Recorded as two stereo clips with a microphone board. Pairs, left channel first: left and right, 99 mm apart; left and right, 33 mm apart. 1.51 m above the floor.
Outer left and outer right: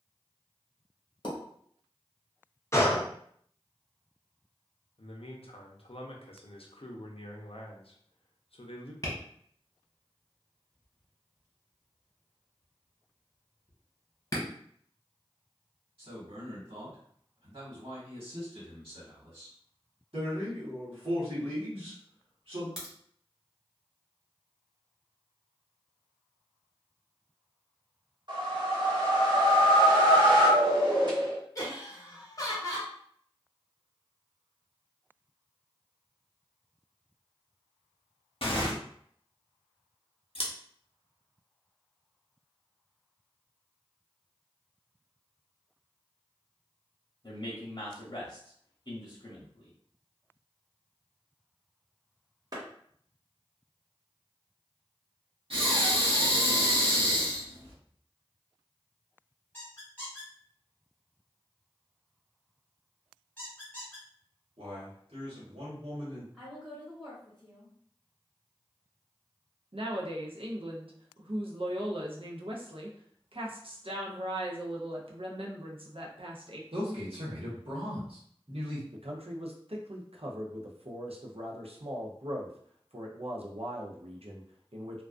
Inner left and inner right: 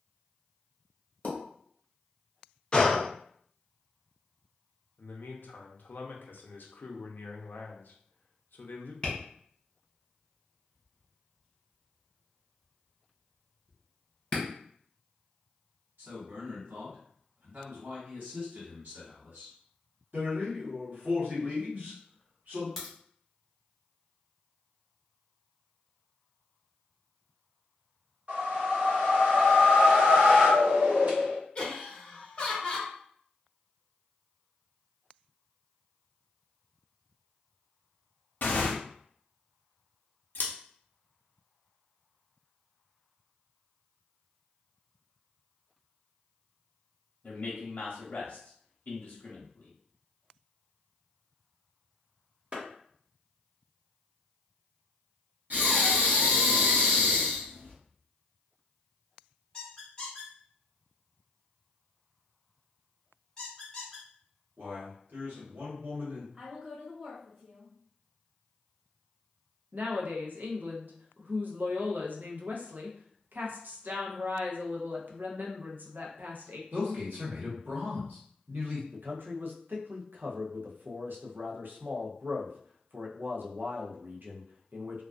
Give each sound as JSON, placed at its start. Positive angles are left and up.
{"t": 1.2, "sound": "a pop", "side_deg": 50, "distance_m": 0.9}
{"t": 2.7, "sound": "a gunshot", "side_deg": 30, "distance_m": 0.6}
{"t": 5.0, "sound": "a man speaking", "side_deg": 70, "distance_m": 0.5}
{"t": 9.0, "sound": "tapping", "side_deg": 30, "distance_m": 1.5}
{"t": 16.0, "sound": "a man speaking", "side_deg": -75, "distance_m": 1.5}
{"t": 20.1, "sound": "a man speaking", "side_deg": -70, "distance_m": 1.3}
{"t": 22.8, "sound": "a crack", "side_deg": -5, "distance_m": 1.0}
{"t": 28.3, "sound": "a whoosh", "side_deg": -50, "distance_m": 1.0}
{"t": 31.6, "sound": "laughter", "side_deg": 35, "distance_m": 0.6}
{"t": 38.4, "sound": "tearing paper", "side_deg": 65, "distance_m": 0.7}
{"t": 40.4, "sound": "scissors", "side_deg": 70, "distance_m": 0.6}
{"t": 47.2, "sound": "a man speaking", "side_deg": 50, "distance_m": 0.8}
{"t": 52.5, "sound": "a clap", "side_deg": -40, "distance_m": 0.9}
{"t": 55.5, "sound": "breathing", "side_deg": -60, "distance_m": 1.0}
{"t": 59.5, "sound": "a squeak", "side_deg": 20, "distance_m": 1.4}
{"t": 64.6, "sound": "a man speaking", "side_deg": -85, "distance_m": 1.1}
{"t": 66.3, "sound": "a woman speaking", "side_deg": -10, "distance_m": 0.9}
{"t": 69.7, "sound": "a woman speaking", "side_deg": -65, "distance_m": 0.5}
{"t": 76.7, "sound": "a man speaking", "side_deg": -70, "distance_m": 0.9}
{"t": 78.9, "sound": "a man speaking", "side_deg": -80, "distance_m": 0.5}